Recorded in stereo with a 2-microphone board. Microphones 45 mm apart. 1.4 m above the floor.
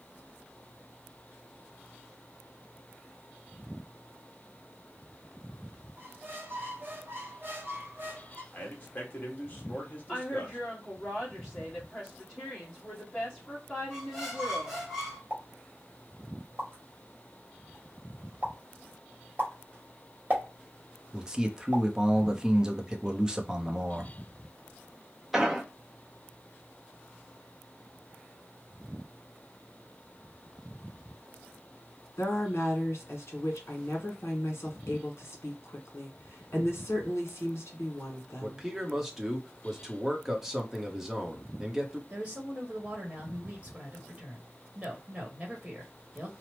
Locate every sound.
6.0 s a squeak: 50° right (ahead or behind), 1.0 m
8.5 s a man speaking: 35° left (ahead or behind), 1.4 m
10.1 s a woman speaking: 25° left (ahead or behind), 1.3 m
13.9 s a squeak: centre (ahead or behind), 1.5 m
15.3 s a pop: 45° right (ahead or behind), 1.2 m
21.1 s a man speaking: 15° right (ahead or behind), 0.6 m
25.3 s an explosion: 10° right (ahead or behind), 0.7 m
32.2 s a woman speaking: 65° left (ahead or behind), 1.5 m
38.4 s a man speaking: 10° right (ahead or behind), 0.8 m
42.1 s a woman speaking: 25° right (ahead or behind), 1.0 m